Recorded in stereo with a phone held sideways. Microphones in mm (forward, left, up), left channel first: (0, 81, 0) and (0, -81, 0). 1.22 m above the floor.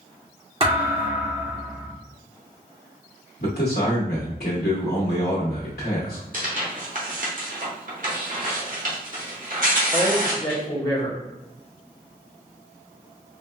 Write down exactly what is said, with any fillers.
But this Iron Man can do only automatic tasks. Old Dreadful River.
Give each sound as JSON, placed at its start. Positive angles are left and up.
{"t": 0.6, "sound": "a thud", "side_deg": -35, "distance_m": 1.0}
{"t": 3.4, "sound": "a man speaking", "side_deg": 75, "distance_m": 0.9}
{"t": 6.3, "sound": "tearing paper", "side_deg": -60, "distance_m": 1.0}
{"t": 9.9, "sound": "a man speaking", "side_deg": 25, "distance_m": 0.9}